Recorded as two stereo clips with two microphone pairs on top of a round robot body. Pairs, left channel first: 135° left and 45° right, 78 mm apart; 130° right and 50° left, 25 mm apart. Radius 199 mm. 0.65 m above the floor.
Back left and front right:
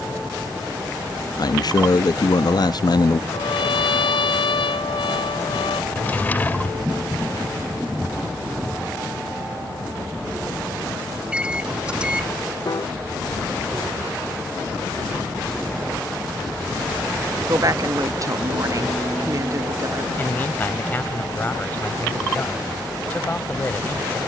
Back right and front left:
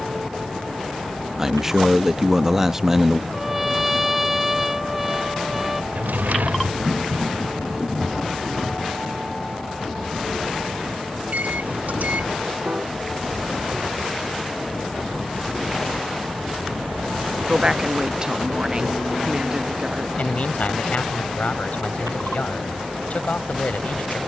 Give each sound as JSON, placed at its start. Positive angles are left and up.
{"t": 1.4, "sound": "a man speaking", "azimuth_deg": 130}
{"t": 3.3, "sound": "a trumpet", "azimuth_deg": 130}
{"t": 5.9, "sound": "a drawer", "azimuth_deg": 65}
{"t": 11.2, "sound": "a microwave", "azimuth_deg": 30}
{"t": 12.7, "sound": "a piano", "azimuth_deg": 95}
{"t": 17.5, "sound": "a woman speaking", "azimuth_deg": -10}
{"t": 20.2, "sound": "a man speaking", "azimuth_deg": -160}